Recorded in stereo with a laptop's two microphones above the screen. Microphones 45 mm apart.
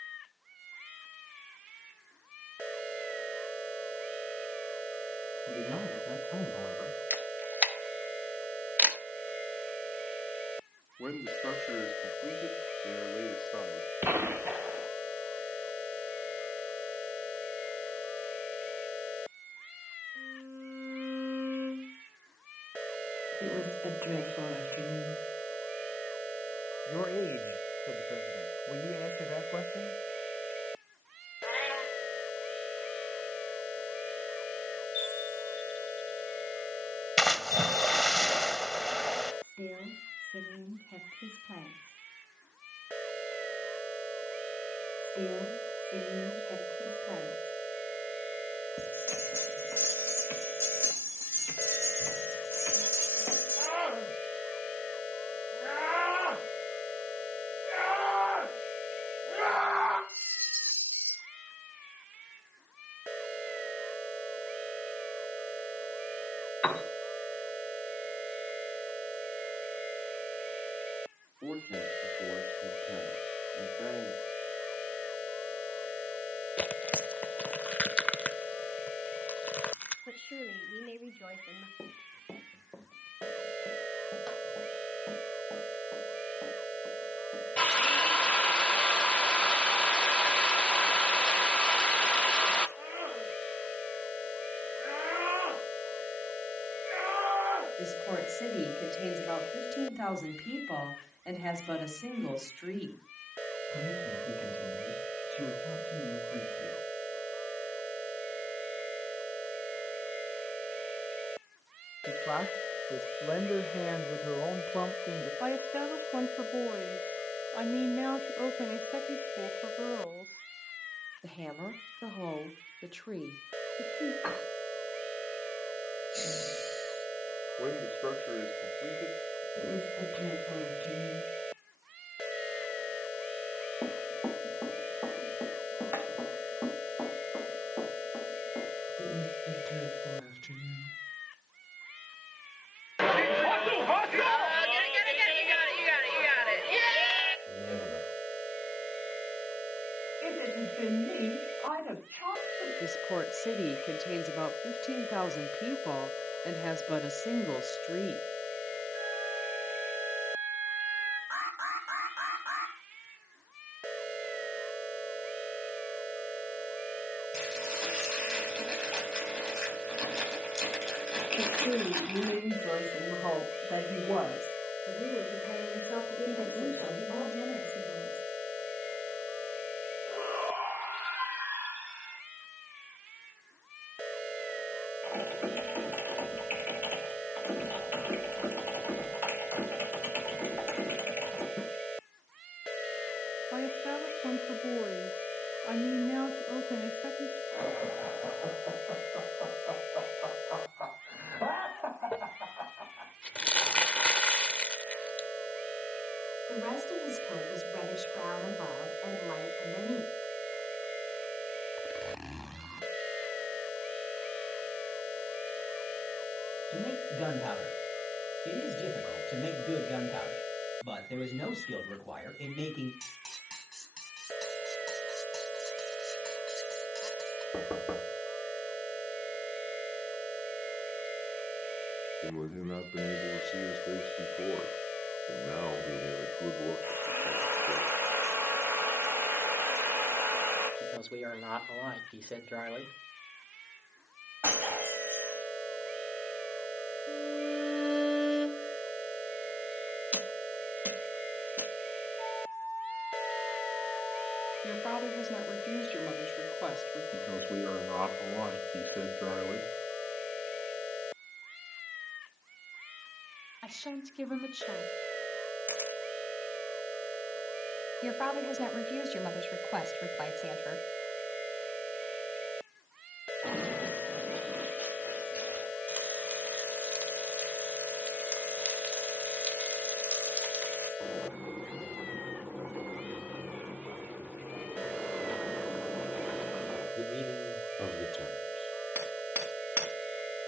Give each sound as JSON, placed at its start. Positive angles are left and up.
{"t": 5.5, "sound": "a man speaking", "side_deg": -35, "distance_m": 9.0}
{"t": 7.1, "sound": "a camera shutter", "side_deg": -40, "distance_m": 1.2}
{"t": 11.0, "sound": "a man speaking", "side_deg": -5, "distance_m": 0.9}
{"t": 14.0, "sound": "a gunshot", "side_deg": -50, "distance_m": 1.0}
{"t": 20.1, "sound": "a violin", "side_deg": -75, "distance_m": 3.0}
{"t": 23.3, "sound": "a woman speaking", "side_deg": -50, "distance_m": 2.5}
{"t": 26.9, "sound": "a man speaking", "side_deg": 70, "distance_m": 0.6}
{"t": 31.4, "sound": "a cat meowing", "side_deg": 25, "distance_m": 2.0}
{"t": 34.9, "sound": "a chime", "side_deg": -45, "distance_m": 9.0}
{"t": 37.2, "sound": "a splash", "side_deg": 10, "distance_m": 1.0}
{"t": 39.4, "sound": "a woman speaking", "side_deg": -65, "distance_m": 1.7}
{"t": 45.0, "sound": "a woman speaking", "side_deg": -30, "distance_m": 2.5}
{"t": 48.8, "sound": "a bell", "side_deg": -75, "distance_m": 1.3}
{"t": 53.6, "sound": "a scream", "side_deg": -15, "distance_m": 7.5}
{"t": 60.1, "sound": "a rattle", "side_deg": -50, "distance_m": 2.5}
{"t": 66.6, "sound": "a piano", "side_deg": 20, "distance_m": 1.2}
{"t": 71.4, "sound": "a man speaking", "side_deg": -60, "distance_m": 2.5}
{"t": 76.6, "sound": "tearing paper", "side_deg": 30, "distance_m": 0.6}
{"t": 80.1, "sound": "a woman speaking", "side_deg": -25, "distance_m": 1.0}
{"t": 81.8, "sound": "running footsteps", "side_deg": -5, "distance_m": 1.0}
{"t": 87.6, "sound": "a drill", "side_deg": 25, "distance_m": 0.5}
{"t": 92.8, "sound": "a scream", "side_deg": -55, "distance_m": 2.0}
{"t": 97.8, "sound": "a woman speaking", "side_deg": -5, "distance_m": 2.5}
{"t": 103.7, "sound": "a man speaking", "side_deg": -40, "distance_m": 8.5}
{"t": 112.1, "sound": "a man speaking", "side_deg": 15, "distance_m": 0.7}
{"t": 115.4, "sound": "a woman speaking", "side_deg": -40, "distance_m": 0.6}
{"t": 121.2, "sound": "a woman speaking", "side_deg": -5, "distance_m": 0.8}
{"t": 124.2, "sound": "a piano", "side_deg": -45, "distance_m": 9.0}
{"t": 126.1, "sound": "laughter", "side_deg": -15, "distance_m": 4.5}
{"t": 127.6, "sound": "a man speaking", "side_deg": -30, "distance_m": 1.5}
{"t": 129.6, "sound": "a woman speaking", "side_deg": -35, "distance_m": 6.0}
{"t": 133.8, "sound": "running footsteps", "side_deg": -45, "distance_m": 1.5}
{"t": 138.9, "sound": "a woman speaking", "side_deg": -15, "distance_m": 3.5}
{"t": 143.0, "sound": "a shout", "side_deg": 5, "distance_m": 0.9}
{"t": 147.5, "sound": "a man speaking", "side_deg": -35, "distance_m": 2.5}
{"t": 150.2, "sound": "a woman speaking", "side_deg": -50, "distance_m": 4.5}
{"t": 152.8, "sound": "a woman speaking", "side_deg": -15, "distance_m": 0.6}
{"t": 158.9, "sound": "a flute", "side_deg": -40, "distance_m": 2.5}
{"t": 161.3, "sound": "an alarm", "side_deg": -85, "distance_m": 2.5}
{"t": 167.3, "sound": "dishes clattering", "side_deg": -25, "distance_m": 7.0}
{"t": 171.4, "sound": "a woman speaking", "side_deg": -60, "distance_m": 3.5}
{"t": 174.9, "sound": "a woman speaking", "side_deg": -60, "distance_m": 4.0}
{"t": 176.2, "sound": "a woman speaking", "side_deg": -45, "distance_m": 2.5}
{"t": 180.1, "sound": "a shout", "side_deg": -55, "distance_m": 7.0}
{"t": 185.0, "sound": "typing on a keyboard", "side_deg": -55, "distance_m": 3.0}
{"t": 191.6, "sound": "a snare drum", "side_deg": -25, "distance_m": 9.0}
{"t": 193.5, "sound": "a woman speaking", "side_deg": -50, "distance_m": 0.6}
{"t": 197.5, "sound": "laughter", "side_deg": -60, "distance_m": 4.0}
{"t": 202.1, "sound": "crumpling", "side_deg": 20, "distance_m": 0.7}
{"t": 206.5, "sound": "a woman speaking", "side_deg": -20, "distance_m": 4.5}
{"t": 211.8, "sound": "a zipper", "side_deg": -5, "distance_m": 1.5}
{"t": 216.7, "sound": "a man speaking", "side_deg": -15, "distance_m": 7.5}
{"t": 223.0, "sound": "cutlery clinking", "side_deg": -20, "distance_m": 4.0}
{"t": 227.5, "sound": "knocking", "side_deg": -30, "distance_m": 1.5}
{"t": 232.2, "sound": "a man speaking", "side_deg": 10, "distance_m": 0.7}
{"t": 236.8, "sound": "a drill", "side_deg": -70, "distance_m": 1.9}
{"t": 240.8, "sound": "a man speaking", "side_deg": -20, "distance_m": 1.7}
{"t": 244.4, "sound": "breaking glass", "side_deg": -70, "distance_m": 3.5}
{"t": 247.1, "sound": "a violin", "side_deg": -5, "distance_m": 0.9}
{"t": 250.1, "sound": "a dropped coin", "side_deg": -35, "distance_m": 0.6}
{"t": 252.2, "sound": "a flute", "side_deg": -65, "distance_m": 3.5}
{"t": 254.6, "sound": "a woman speaking", "side_deg": -5, "distance_m": 1.4}
{"t": 257.1, "sound": "a man speaking", "side_deg": -35, "distance_m": 1.0}
{"t": 263.6, "sound": "a woman speaking", "side_deg": -10, "distance_m": 1.2}
{"t": 265.7, "sound": "a camera shutter", "side_deg": -50, "distance_m": 1.0}
{"t": 268.0, "sound": "a woman speaking", "side_deg": 5, "distance_m": 1.2}
{"t": 273.4, "sound": "running footsteps", "side_deg": -45, "distance_m": 6.5}
{"t": 275.9, "sound": "frying", "side_deg": -40, "distance_m": 3.0}
{"t": 281.0, "sound": "boiling", "side_deg": -40, "distance_m": 7.0}
{"t": 286.9, "sound": "a man speaking", "side_deg": -5, "distance_m": 3.0}
{"t": 288.9, "sound": "hammering", "side_deg": -50, "distance_m": 3.5}